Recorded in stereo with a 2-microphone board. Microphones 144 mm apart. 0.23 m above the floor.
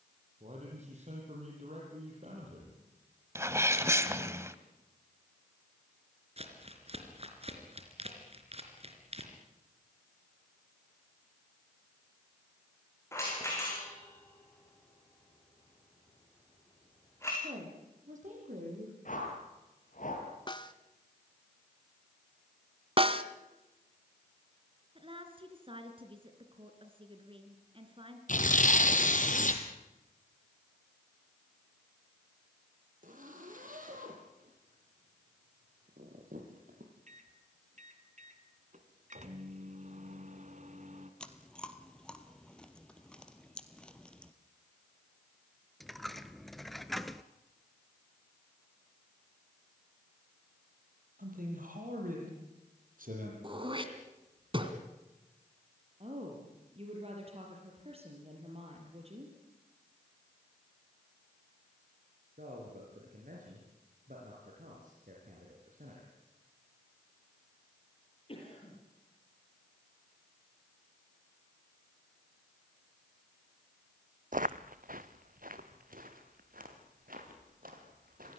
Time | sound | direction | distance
0.4 | a man speaking | 50° right (ahead or behind) | 7 m
3.4 | a sneeze | 20° right (ahead or behind) | 1.3 m
6.4 | crumpling | 45° right (ahead or behind) | 3.5 m
13.1 | a rattle | 20° left (ahead or behind) | 7.5 m
17.4 | a woman speaking | 60° right (ahead or behind) | 8 m
19.1 | a whoosh | 60° left (ahead or behind) | 4.5 m
20.5 | a snare drum | 35° left (ahead or behind) | 0.9 m
23.0 | a snare drum | 40° right (ahead or behind) | 1.1 m
24.9 | a woman speaking | 40° right (ahead or behind) | 3 m
28.3 | tearing paper | 65° left (ahead or behind) | 2 m
33.0 | a zipper | 65° right (ahead or behind) | 4 m
37.1 | a microwave | 60° right (ahead or behind) | 1.8 m
41.2 | chewing | 5° left (ahead or behind) | 1.6 m
45.8 | a dropped coin | centre (ahead or behind) | 0.8 m
51.2 | a man speaking | 75° right (ahead or behind) | 7 m
53.4 | throat clearing | 35° right (ahead or behind) | 2.5 m
56.0 | a woman speaking | 45° right (ahead or behind) | 4.5 m
62.4 | a man speaking | 70° right (ahead or behind) | 5 m
68.3 | a cough | 40° left (ahead or behind) | 6.5 m
74.3 | footsteps | 65° right (ahead or behind) | 0.7 m